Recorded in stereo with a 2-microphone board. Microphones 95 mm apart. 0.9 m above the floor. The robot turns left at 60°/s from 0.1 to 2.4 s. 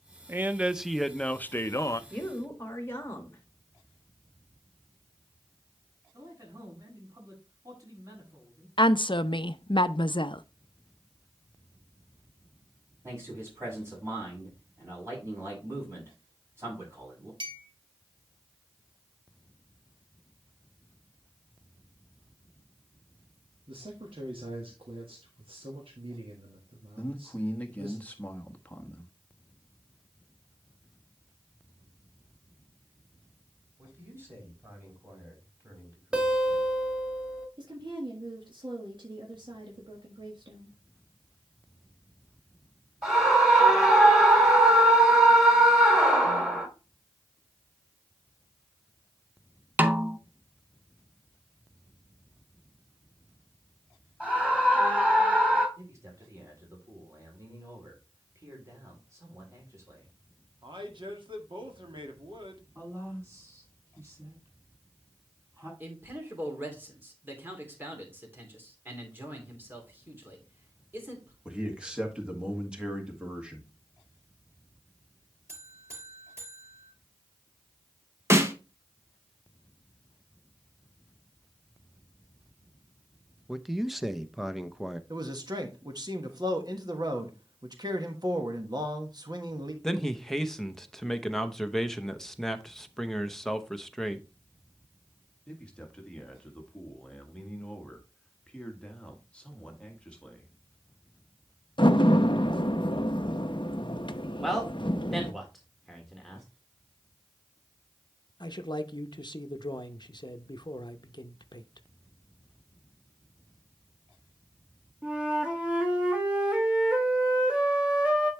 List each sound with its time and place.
0.3 s a man speaking: 140° right, 0.5 m; by 2.0 s 115° left, 0.5 m
2.1 s a woman speaking: 10° left (ahead or behind), 1.8 m; by 3.4 s 25° left (ahead or behind), 1.8 m
6.1 s a man speaking: 35° right (ahead or behind), 6 m
8.8 s a woman speaking: 55° left (ahead or behind), 0.5 m
13.0 s a man speaking: 30° right (ahead or behind), 6 m
17.4 s a clink: 55° right (ahead or behind), 1.5 m
23.7 s a man speaking: 65° right (ahead or behind), 1.5 m
27.0 s a man speaking: 15° left (ahead or behind), 1.1 m
33.8 s a man speaking: 25° right (ahead or behind), 5 m
36.1 s a guitar: 10° right (ahead or behind), 1.5 m
37.6 s a woman speaking: 55° right (ahead or behind), 1.6 m
43.0 s a scream: 5° right (ahead or behind), 2.5 m
49.8 s a snare drum: 20° right (ahead or behind), 0.7 m
54.2 s a scream: 10° right (ahead or behind), 4.5 m
55.8 s a man speaking: 30° right (ahead or behind), 3 m
60.6 s a man speaking: 60° right (ahead or behind), 1.9 m
62.8 s a woman speaking: 30° right (ahead or behind), 7 m
65.8 s a man speaking: 20° right (ahead or behind), 2.5 m
71.5 s a man speaking: 10° right (ahead or behind), 1.9 m
75.5 s a buzzer: 25° right (ahead or behind), 4 m
78.3 s a snare drum: 30° right (ahead or behind), 1.0 m
83.5 s a man speaking: 5° right (ahead or behind), 0.6 m
85.1 s a man speaking: 45° right (ahead or behind), 1.3 m
89.8 s a man speaking: 5° left (ahead or behind), 0.8 m
95.5 s a man speaking: 10° left (ahead or behind), 1.6 m
101.8 s a door slam: 55° left (ahead or behind), 0.6 m
104.4 s a man speaking: centre (ahead or behind), 1.6 m
108.4 s a man speaking: 50° left (ahead or behind), 0.7 m
115.0 s a flute: 10° right (ahead or behind), 1.5 m